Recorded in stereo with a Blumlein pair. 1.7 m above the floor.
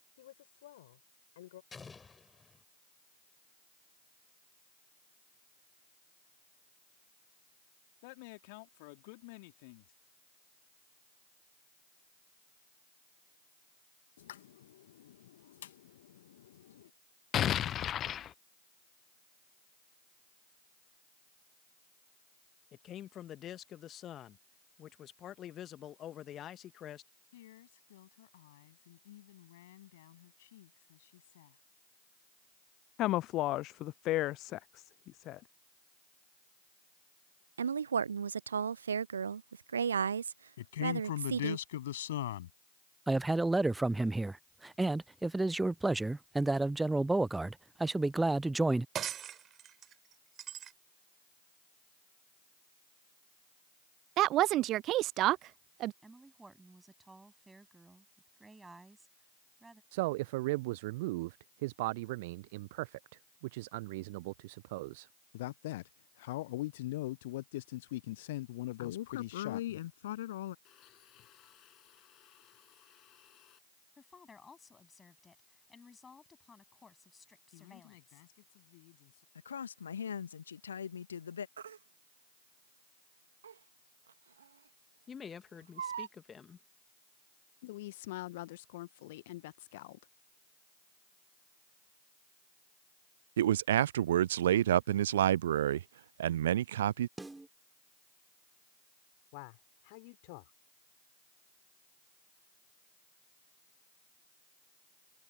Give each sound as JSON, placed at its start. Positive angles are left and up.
{"t": 0.2, "sound": "a woman speaking", "azimuth_deg": 55}
{"t": 1.7, "sound": "an explosion", "azimuth_deg": 15}
{"t": 8.0, "sound": "a man speaking", "azimuth_deg": 45}
{"t": 14.2, "sound": "a pop", "azimuth_deg": 60}
{"t": 17.3, "sound": "an explosion", "azimuth_deg": 30}
{"t": 22.7, "sound": "a man speaking", "azimuth_deg": 30}
{"t": 27.3, "sound": "a woman speaking", "azimuth_deg": 55}
{"t": 33.0, "sound": "a woman speaking", "azimuth_deg": 35}
{"t": 37.6, "sound": "a woman speaking", "azimuth_deg": -70}
{"t": 40.6, "sound": "a man speaking", "azimuth_deg": 60}
{"t": 43.1, "sound": "a man speaking", "azimuth_deg": -10}
{"t": 49.0, "sound": "breaking glass", "azimuth_deg": -30}
{"t": 54.2, "sound": "a woman speaking", "azimuth_deg": -35}
{"t": 56.0, "sound": "a woman speaking", "azimuth_deg": -10}
{"t": 59.9, "sound": "a man speaking", "azimuth_deg": -50}
{"t": 65.3, "sound": "a man speaking", "azimuth_deg": 55}
{"t": 68.8, "sound": "a woman speaking", "azimuth_deg": 60}
{"t": 70.7, "sound": "a blender", "azimuth_deg": 35}
{"t": 74.0, "sound": "a woman speaking", "azimuth_deg": 15}
{"t": 77.5, "sound": "a man speaking", "azimuth_deg": 45}
{"t": 79.3, "sound": "a woman speaking", "azimuth_deg": 70}
{"t": 81.6, "sound": "a baby crying", "azimuth_deg": -65}
{"t": 85.1, "sound": "a woman speaking", "azimuth_deg": 20}
{"t": 87.6, "sound": "a woman speaking", "azimuth_deg": 55}
{"t": 93.4, "sound": "a man speaking", "azimuth_deg": -60}
{"t": 97.2, "sound": "a snare drum", "azimuth_deg": -10}
{"t": 99.3, "sound": "a man speaking", "azimuth_deg": 45}